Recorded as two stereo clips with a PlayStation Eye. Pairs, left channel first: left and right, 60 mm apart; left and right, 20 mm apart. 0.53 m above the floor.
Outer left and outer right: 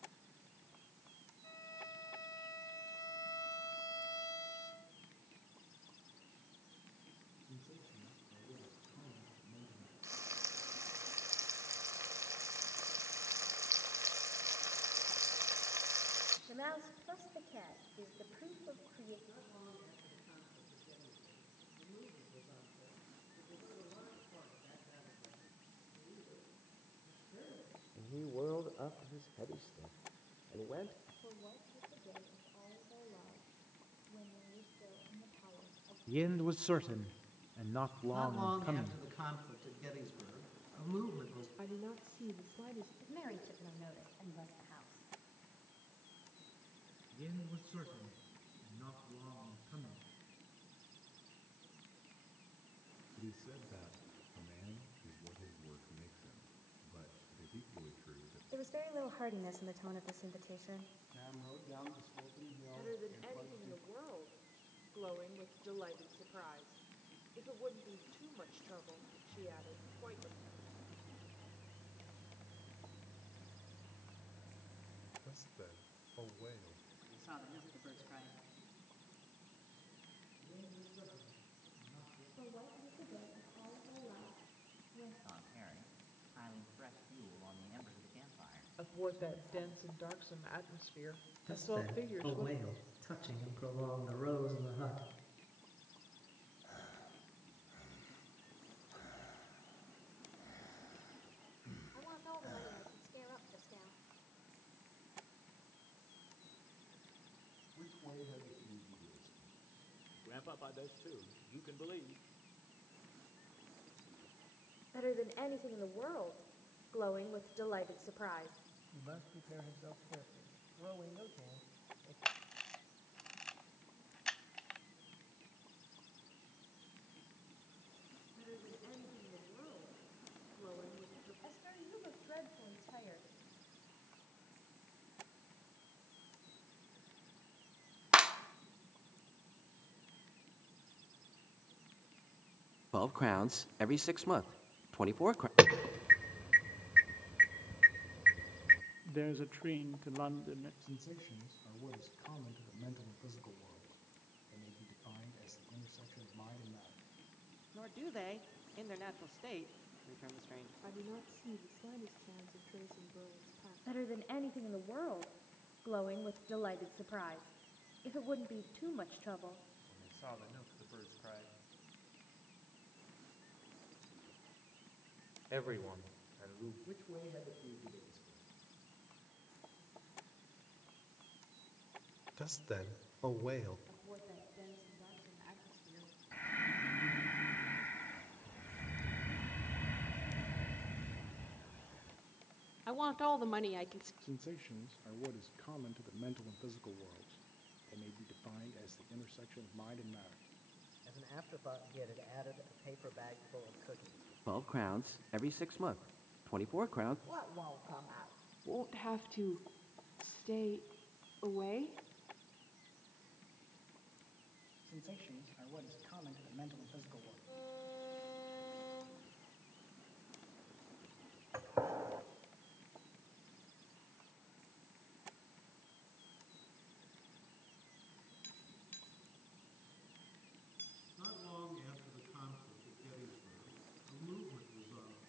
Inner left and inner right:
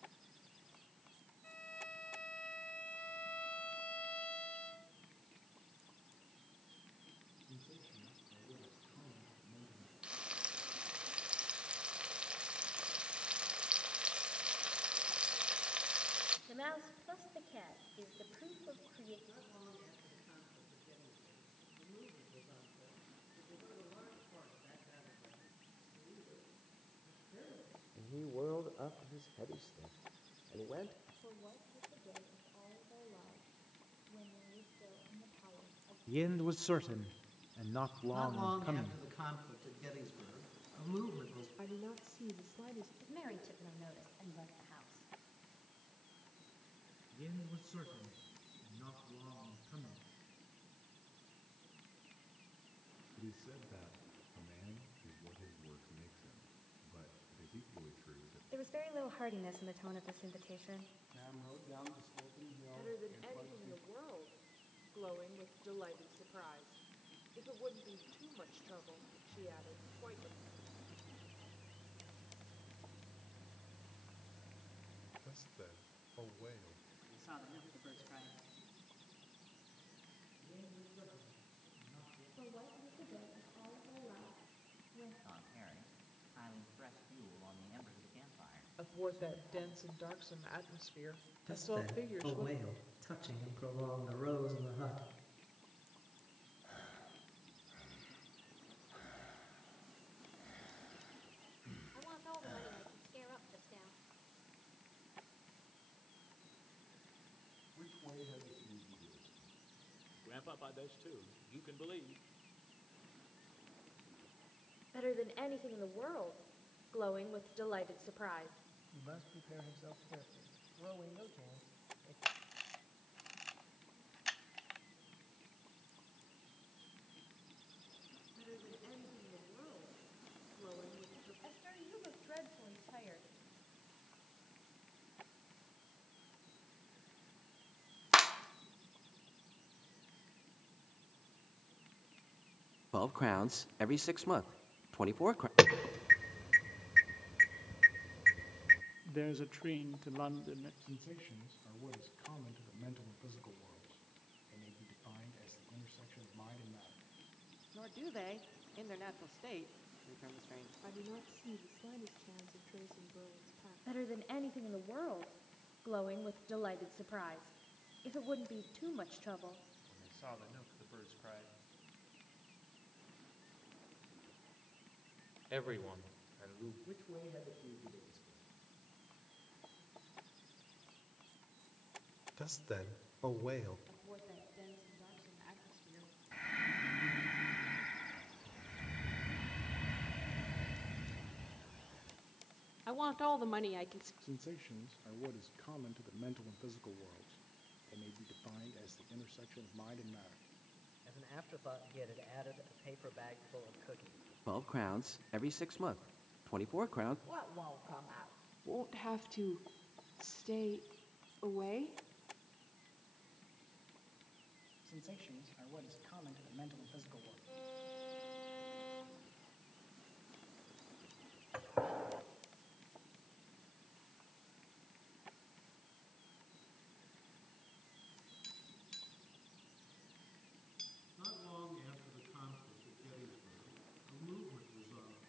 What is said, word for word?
The mouse plus the cat is the proof of creation. Not only at the concept of getting there, the move of the concept, because a large part of that diagram is prosperity. And he whirled up his heavy stick and went. For what was the day of all their lives when they were still in the palace of the end was certain, and not long, not long coming. After the conflict at Gettysburg, a movement was. I do not see the slightest. Mary took no notice and left the house. The end was certain, and not long coming. It is said that a man is what his work makes him, but it is equally true that there was very little heartiness in the tone of this invitation. Tam rode down the sloping hill. Better than anything in the world, glowing with delighted surprise. If it wouldn't be too much trouble, she added, quite. Just then, a wail. I saw them, the birds cried. The end was certain, not long. For what was the day of all their lives when Aunt Harry, piling fresh fuel on the embers of the campfire. Athwart that dense and darksome atmosphere, I saw figures. A wail, touching and prolonged, arose in the hut. I want all the money I can scare up just now. Which way had the fugitives gone? Grandpapa does too, you can believe. Better than anything in the world, glowing with delighted surprise. He must prepare himself carefully, throw away no chance. Better than anything in the world, glowing with surprise. Esther, you look dreadfully tired. Twelve crowns every six months. Twenty-four crowns. There's a train to London. Sensations are what is common to the mental and physical worlds. They may be defined as the intersection of mind and matter. Nor do they, in their natural state, returned the stranger. I do not see the slightest chance of tracing Berwick's path. Better than anything in the world, glowing with delighted surprise. If it wouldn't be too much trouble. When they saw the nook, the birds cried. Everyone, and Luke. Which way had the fugitives gone? Just then, a wail. Athwart that dense and darksome atmosphere. I want all the money I can. Sensations are what is common to the mental and physical worlds. They may be defined as the intersection of mind and matter. As an afterthought, he had added a paper bag full of cookies. Twelve crowns every six months. Twenty-four crowns. What won't come out? Won't have to stay away? Sensations are what is common to the mental and physical world. Not long after the conflict at Gettysburg, a movement was on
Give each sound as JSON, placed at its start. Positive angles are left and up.
{"t": 1.4, "sound": "a violin", "side_deg": 75, "distance_m": 0.9}
{"t": 7.4, "sound": "a man speaking", "side_deg": 70, "distance_m": 5.0}
{"t": 10.0, "sound": "frying", "side_deg": -55, "distance_m": 1.0}
{"t": 16.5, "sound": "a woman speaking", "side_deg": -45, "distance_m": 2.5}
{"t": 19.3, "sound": "a man speaking", "side_deg": 80, "distance_m": 9.0}
{"t": 25.7, "sound": "a woman speaking", "side_deg": 70, "distance_m": 7.5}
{"t": 27.9, "sound": "a man speaking", "side_deg": 20, "distance_m": 1.3}
{"t": 31.2, "sound": "a woman speaking", "side_deg": 60, "distance_m": 2.5}
{"t": 36.1, "sound": "a man speaking", "side_deg": -15, "distance_m": 0.7}
{"t": 38.1, "sound": "a man speaking", "side_deg": -10, "distance_m": 5.0}
{"t": 41.6, "sound": "a woman speaking", "side_deg": -25, "distance_m": 1.7}
{"t": 43.0, "sound": "a woman speaking", "side_deg": 30, "distance_m": 4.0}
{"t": 47.1, "sound": "a man speaking", "side_deg": -20, "distance_m": 6.0}
{"t": 53.2, "sound": "a man speaking", "side_deg": 10, "distance_m": 4.5}
{"t": 58.5, "sound": "a woman speaking", "side_deg": -60, "distance_m": 2.0}
{"t": 61.1, "sound": "a man speaking", "side_deg": 20, "distance_m": 3.5}
{"t": 62.8, "sound": "a woman speaking", "side_deg": -15, "distance_m": 2.0}
{"t": 69.3, "sound": "a microwave", "side_deg": -25, "distance_m": 6.5}
{"t": 75.2, "sound": "a man speaking", "side_deg": 45, "distance_m": 1.7}
{"t": 77.0, "sound": "a man speaking", "side_deg": -5, "distance_m": 6.0}
{"t": 80.4, "sound": "a man speaking", "side_deg": 65, "distance_m": 9.0}
{"t": 82.4, "sound": "a woman speaking", "side_deg": 70, "distance_m": 7.5}
{"t": 85.2, "sound": "a man speaking", "side_deg": -15, "distance_m": 4.0}
{"t": 88.8, "sound": "a woman speaking", "side_deg": 25, "distance_m": 1.9}
{"t": 91.5, "sound": "a man speaking", "side_deg": 20, "distance_m": 6.5}
{"t": 96.6, "sound": "a gasp", "side_deg": 60, "distance_m": 3.0}
{"t": 101.9, "sound": "a woman speaking", "side_deg": 55, "distance_m": 2.0}
{"t": 107.8, "sound": "a man speaking", "side_deg": 75, "distance_m": 4.5}
{"t": 110.2, "sound": "a man speaking", "side_deg": 45, "distance_m": 1.6}
{"t": 114.9, "sound": "a woman speaking", "side_deg": 50, "distance_m": 1.7}
{"t": 118.9, "sound": "a man speaking", "side_deg": -35, "distance_m": 2.5}
{"t": 122.2, "sound": "a camera shutter", "side_deg": 10, "distance_m": 0.6}
{"t": 128.4, "sound": "a woman speaking", "side_deg": 35, "distance_m": 7.0}
{"t": 131.4, "sound": "a woman speaking", "side_deg": 65, "distance_m": 2.5}
{"t": 138.1, "sound": "a clap", "side_deg": -15, "distance_m": 1.1}
{"t": 142.9, "sound": "a man speaking", "side_deg": -10, "distance_m": 0.7}
{"t": 145.6, "sound": "an alarm", "side_deg": -20, "distance_m": 1.2}
{"t": 149.1, "sound": "a woman speaking", "side_deg": -30, "distance_m": 0.9}
{"t": 150.8, "sound": "a man speaking", "side_deg": 75, "distance_m": 3.5}
{"t": 157.7, "sound": "a man speaking", "side_deg": 5, "distance_m": 1.0}
{"t": 160.8, "sound": "a woman speaking", "side_deg": -35, "distance_m": 1.6}
{"t": 163.9, "sound": "a woman speaking", "side_deg": 30, "distance_m": 1.1}
{"t": 169.9, "sound": "a man speaking", "side_deg": 45, "distance_m": 2.5}
{"t": 175.5, "sound": "a man speaking", "side_deg": -50, "distance_m": 2.5}
{"t": 176.9, "sound": "a man speaking", "side_deg": -5, "distance_m": 7.5}
{"t": 182.4, "sound": "a man speaking", "side_deg": -5, "distance_m": 1.7}
{"t": 183.9, "sound": "a woman speaking", "side_deg": -45, "distance_m": 3.0}
{"t": 186.3, "sound": "breathing", "side_deg": 30, "distance_m": 1.7}
{"t": 192.9, "sound": "a woman speaking", "side_deg": 10, "distance_m": 1.1}
{"t": 194.2, "sound": "a man speaking", "side_deg": 15, "distance_m": 0.8}
{"t": 201.1, "sound": "a man speaking", "side_deg": -60, "distance_m": 1.9}
{"t": 204.5, "sound": "a man speaking", "side_deg": -30, "distance_m": 0.7}
{"t": 207.3, "sound": "a woman speaking", "side_deg": -50, "distance_m": 2.0}
{"t": 208.7, "sound": "a woman speaking", "side_deg": 25, "distance_m": 1.3}
{"t": 214.8, "sound": "a man speaking", "side_deg": -20, "distance_m": 3.5}
{"t": 217.5, "sound": "a violin", "side_deg": 75, "distance_m": 1.4}
{"t": 221.5, "sound": "a gunshot", "side_deg": -50, "distance_m": 1.7}
{"t": 228.4, "sound": "tapping", "side_deg": 30, "distance_m": 2.5}
{"t": 231.2, "sound": "a man speaking", "side_deg": -20, "distance_m": 9.0}